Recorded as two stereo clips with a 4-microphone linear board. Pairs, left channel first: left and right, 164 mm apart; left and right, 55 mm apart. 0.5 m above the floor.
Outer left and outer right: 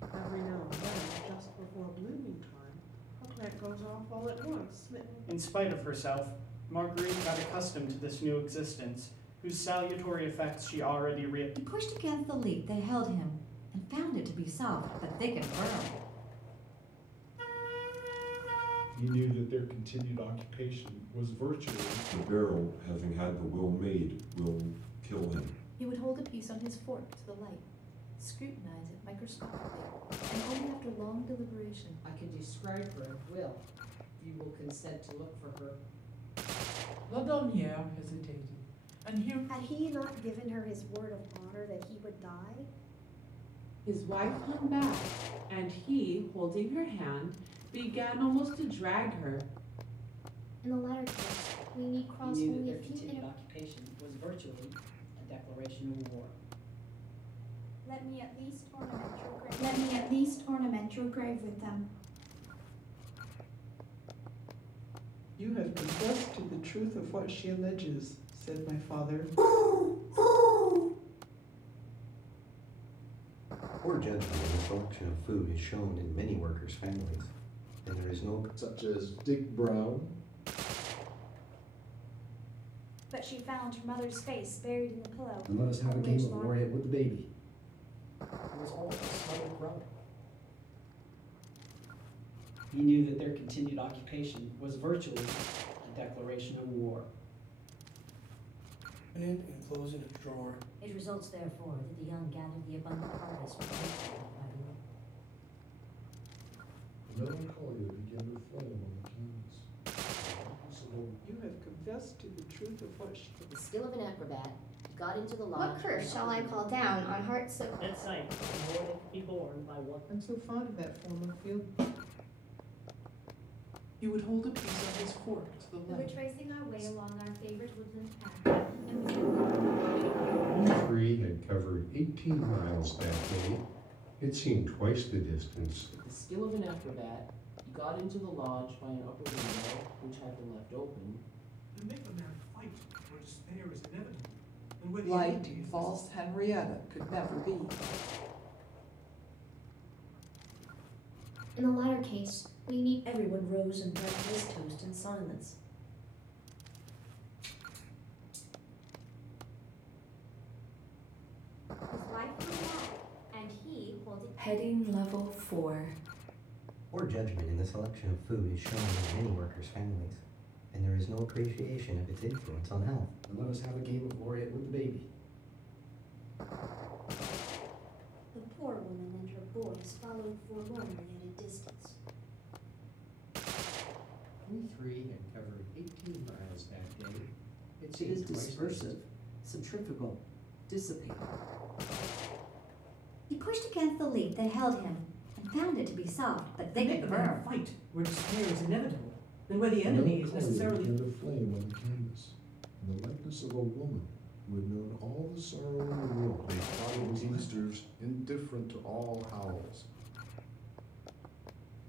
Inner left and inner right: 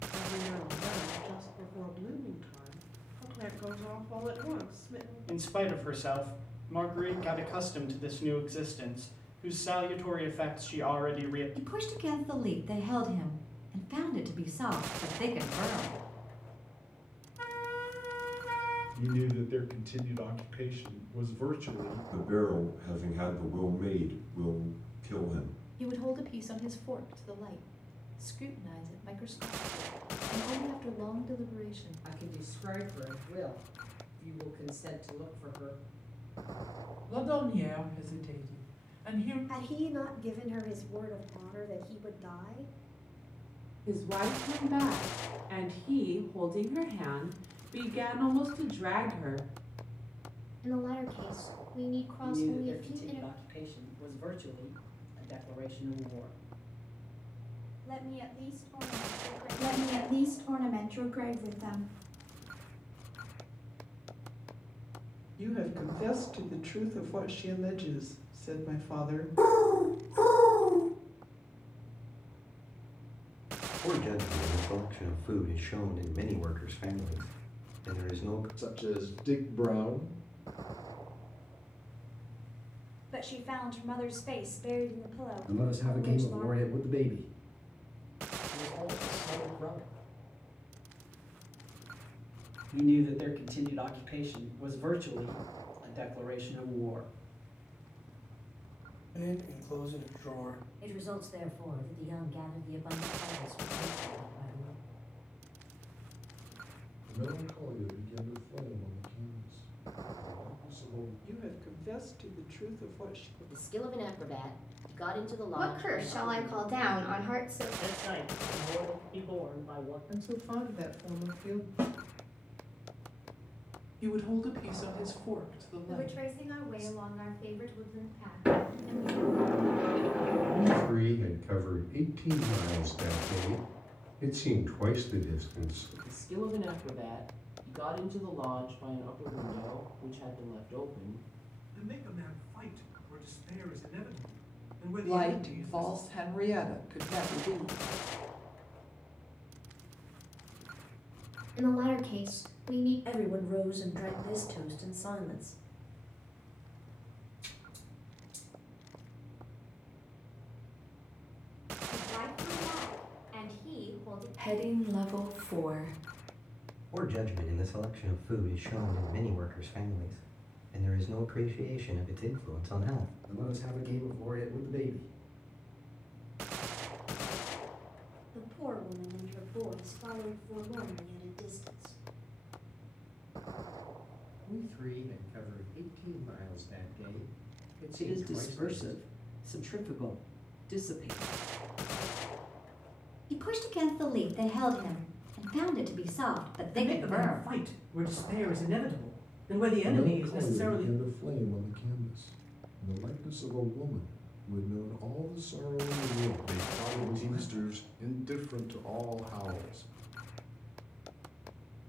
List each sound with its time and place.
0.1 s a woman speaking: 20° right (ahead or behind), 0.8 m
5.3 s a man speaking: 15° left (ahead or behind), 0.9 m
11.6 s a woman speaking: 25° right (ahead or behind), 0.8 m
17.4 s a flute: 45° left (ahead or behind), 0.9 m
18.9 s a man speaking: 45° right (ahead or behind), 1.2 m
22.1 s a man speaking: 60° right (ahead or behind), 1.8 m
25.8 s a woman speaking: 10° left (ahead or behind), 0.7 m
32.0 s a woman speaking: 40° right (ahead or behind), 1.1 m
37.1 s a woman speaking: 10° left (ahead or behind), 1.3 m
39.5 s a woman speaking: centre (ahead or behind), 0.7 m
43.9 s a woman speaking: 35° right (ahead or behind), 1.4 m
50.6 s a woman speaking: 15° left (ahead or behind), 1.0 m
52.2 s a man speaking: 50° left (ahead or behind), 1.3 m
57.8 s a woman speaking: 15° left (ahead or behind), 1.1 m
59.6 s a woman speaking: 45° right (ahead or behind), 1.5 m
65.4 s a woman speaking: 5° left (ahead or behind), 1.3 m
69.4 s a bird: 40° left (ahead or behind), 0.7 m
73.8 s a man speaking: 30° left (ahead or behind), 0.7 m
78.6 s a man speaking: 20° left (ahead or behind), 0.7 m
83.1 s a woman speaking: 5° left (ahead or behind), 0.8 m
85.5 s a man speaking: 40° right (ahead or behind), 1.5 m
88.5 s a man speaking: 10° left (ahead or behind), 0.9 m
92.7 s a man speaking: 60° right (ahead or behind), 1.9 m
99.2 s a drawer: 80° left, 0.8 m
100.8 s a woman speaking: 40° right (ahead or behind), 1.7 m
107.1 s a man speaking: 55° right (ahead or behind), 1.5 m
111.2 s a woman speaking: 5° left (ahead or behind), 0.7 m
113.4 s a woman speaking: 20° left (ahead or behind), 0.7 m
115.5 s a woman speaking: 25° right (ahead or behind), 1.1 m
117.8 s a man speaking: 35° right (ahead or behind), 1.2 m
120.1 s a woman speaking: 30° right (ahead or behind), 1.1 m
121.8 s a snare drum: 45° right (ahead or behind), 0.7 m
124.0 s a woman speaking: centre (ahead or behind), 1.3 m
125.9 s a woman speaking: 35° left (ahead or behind), 1.8 m
128.4 s a sliding door: 20° right (ahead or behind), 0.8 m
130.5 s a man speaking: 55° right (ahead or behind), 2.0 m
135.9 s a woman speaking: 35° right (ahead or behind), 1.0 m
141.8 s a man speaking: 45° right (ahead or behind), 1.9 m
145.0 s a woman speaking: 20° left (ahead or behind), 0.7 m
151.6 s a woman speaking: 35° right (ahead or behind), 1.0 m
153.1 s a woman speaking: 45° left (ahead or behind), 1.5 m
157.4 s a splash: 40° right (ahead or behind), 1.7 m
161.9 s a woman speaking: 15° left (ahead or behind), 1.9 m
164.4 s a woman speaking: 15° right (ahead or behind), 0.9 m
166.9 s a man speaking: 25° right (ahead or behind), 1.1 m
173.3 s a man speaking: 45° right (ahead or behind), 1.6 m
178.3 s a woman speaking: 10° right (ahead or behind), 1.3 m
184.5 s a man speaking: 50° right (ahead or behind), 1.6 m
188.0 s a man speaking: 20° left (ahead or behind), 0.8 m
193.3 s a woman speaking: 15° left (ahead or behind), 0.8 m
196.7 s a man speaking: 25° right (ahead or behind), 1.5 m
199.9 s a man speaking: 40° right (ahead or behind), 0.9 m
206.4 s a man speaking: 25° right (ahead or behind), 0.9 m